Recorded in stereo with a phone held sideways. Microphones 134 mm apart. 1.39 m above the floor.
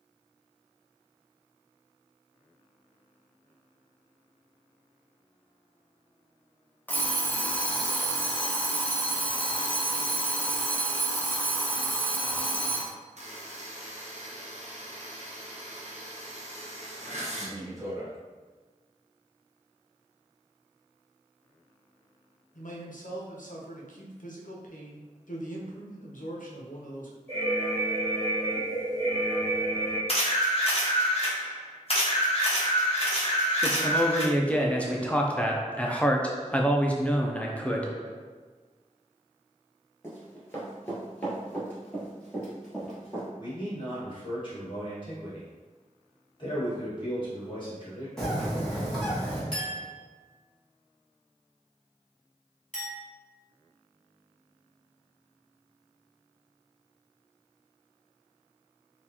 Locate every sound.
6.9 s an alarm clock: 15° left (ahead or behind), 0.5 m
13.2 s a buzzer: 60° right (ahead or behind), 0.9 m
17.4 s a man speaking: 25° right (ahead or behind), 0.8 m
22.6 s a man speaking: 80° left, 0.8 m
27.3 s an alarm: 55° right (ahead or behind), 1.6 m
30.1 s a camera shutter: 45° left (ahead or behind), 0.8 m
33.6 s a man speaking: 10° left (ahead or behind), 0.5 m
40.0 s running footsteps: 20° left (ahead or behind), 1.4 m; by 43.3 s 5° left (ahead or behind), 2 m
43.4 s a man speaking: 40° left (ahead or behind), 1.7 m
48.2 s a bird: 5° left (ahead or behind), 1.3 m
49.5 s a clink: 40° left (ahead or behind), 2.0 m
52.7 s a clink: 65° left (ahead or behind), 1.1 m